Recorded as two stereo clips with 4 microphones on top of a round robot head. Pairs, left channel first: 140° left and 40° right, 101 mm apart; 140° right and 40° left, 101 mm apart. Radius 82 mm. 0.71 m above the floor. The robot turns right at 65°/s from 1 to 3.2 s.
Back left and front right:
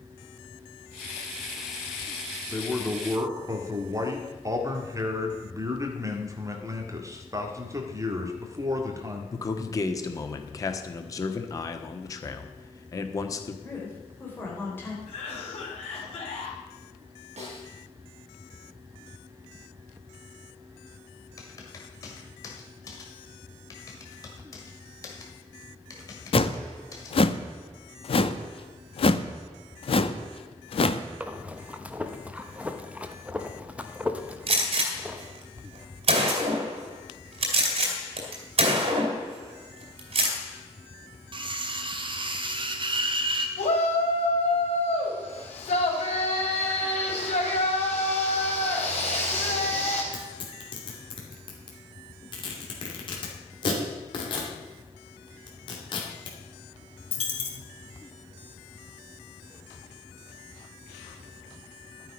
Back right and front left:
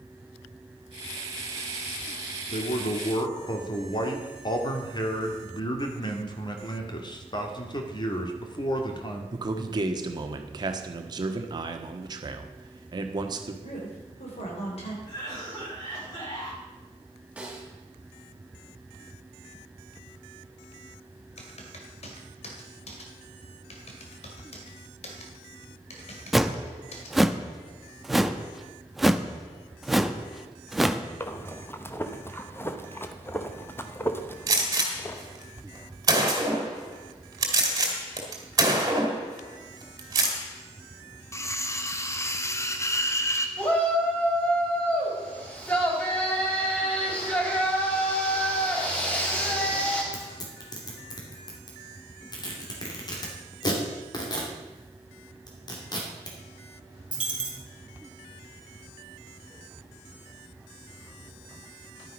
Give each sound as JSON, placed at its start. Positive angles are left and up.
{"t": 2.5, "sound": "a man speaking", "azimuth_deg": -145, "distance_m": 1.8}
{"t": 9.3, "sound": "a man speaking", "azimuth_deg": 85, "distance_m": 1.3}
{"t": 13.6, "sound": "a woman speaking", "azimuth_deg": -150, "distance_m": 4.0}
{"t": 15.1, "sound": "a cough", "azimuth_deg": 170, "distance_m": 4.5}
{"t": 17.4, "sound": "a snare drum", "azimuth_deg": -40, "distance_m": 5.0}
{"t": 21.4, "sound": "typing on a keyboard", "azimuth_deg": -160, "distance_m": 1.9}
{"t": 26.3, "sound": "a whoosh", "azimuth_deg": 130, "distance_m": 0.8}
{"t": 31.2, "sound": "breathing", "azimuth_deg": -105, "distance_m": 1.1}
{"t": 34.5, "sound": "a gunshot", "azimuth_deg": -15, "distance_m": 2.5}
{"t": 41.3, "sound": "cutlery clinking", "azimuth_deg": -80, "distance_m": 0.9}
{"t": 43.6, "sound": "a shout", "azimuth_deg": 145, "distance_m": 3.5}
{"t": 50.1, "sound": "tearing paper", "azimuth_deg": 175, "distance_m": 2.5}
{"t": 57.1, "sound": "a dropped coin", "azimuth_deg": 120, "distance_m": 2.5}